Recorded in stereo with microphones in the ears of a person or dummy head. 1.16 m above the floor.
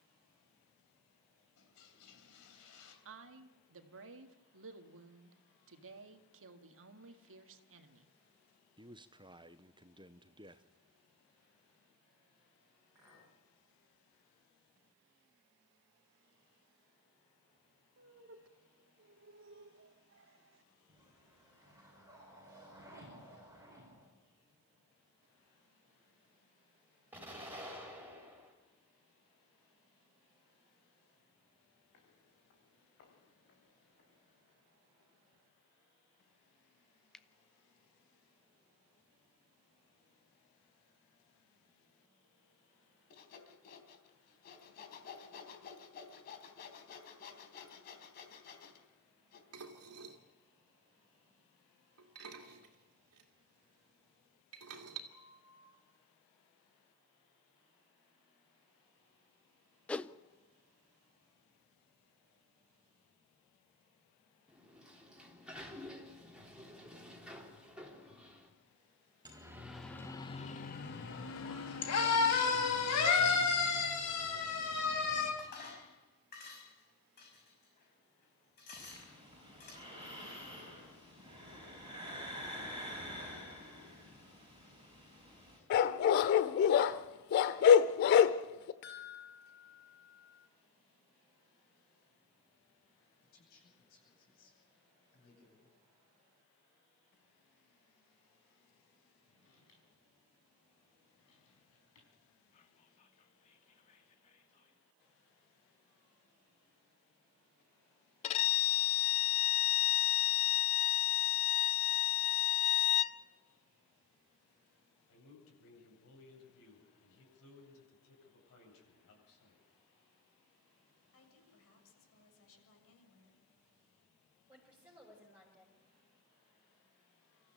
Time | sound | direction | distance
1.6 | a toilet flushing | 85° left | 4 m
3.0 | a woman speaking | 70° right (ahead or behind) | 1.7 m
8.8 | a man speaking | 20° right (ahead or behind) | 0.7 m
12.9 | a clink | 10° right (ahead or behind) | 9.5 m
18.0 | laughter | 60° right (ahead or behind) | 1.4 m
20.9 | a whoosh | 20° right (ahead or behind) | 5 m
27.1 | an explosion | 10° right (ahead or behind) | 5 m
31.9 | footsteps | 60° left (ahead or behind) | 6 m
37.1 | a finger snap | centre (ahead or behind) | 1.0 m
43.1 | sawing | 50° left (ahead or behind) | 3.5 m
49.5 | dishes clattering | 80° right | 2.5 m
55.1 | a flute | 15° right (ahead or behind) | 9 m
59.9 | a whoosh | 5° left (ahead or behind) | 0.5 m
64.5 | a sliding door | 5° right (ahead or behind) | 3.5 m
69.2 | a siren | 20° right (ahead or behind) | 2 m
75.4 | dishes clattering | 45° left (ahead or behind) | 5.5 m
78.7 | breathing | 25° right (ahead or behind) | 5.5 m
85.7 | a dog barking | 45° left (ahead or behind) | 1.0 m
88.8 | a chime | 50° left (ahead or behind) | 1.2 m
93.2 | a man speaking | 85° left | 9 m
99.2 | a drawer | 70° left (ahead or behind) | 5.5 m
102.5 | whispering | 35° left (ahead or behind) | 2 m
108.2 | a violin | 35° left (ahead or behind) | 0.8 m
115.1 | a man speaking | 75° left (ahead or behind) | 8.5 m
121.1 | a woman speaking | 75° left (ahead or behind) | 7 m
124.5 | a woman speaking | 10° right (ahead or behind) | 5 m